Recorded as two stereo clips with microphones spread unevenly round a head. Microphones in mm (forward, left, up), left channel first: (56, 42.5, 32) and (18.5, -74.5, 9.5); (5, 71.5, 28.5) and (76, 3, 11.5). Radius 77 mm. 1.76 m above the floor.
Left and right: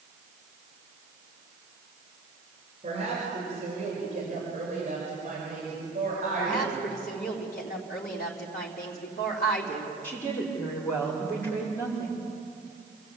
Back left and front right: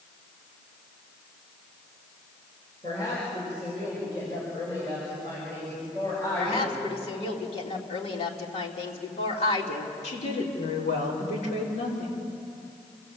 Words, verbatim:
Perhaps pretty soon you'll be getting up early enough to find things before I Perhaps do. pretty soon you'll be getting up early enough to find things before I do. She did it very well and betrayed nothing.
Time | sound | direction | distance
2.8 | a woman speaking | 165° right | 6 m
6.4 | a woman speaking | 115° left | 4 m
10.0 | a woman speaking | 150° left | 6 m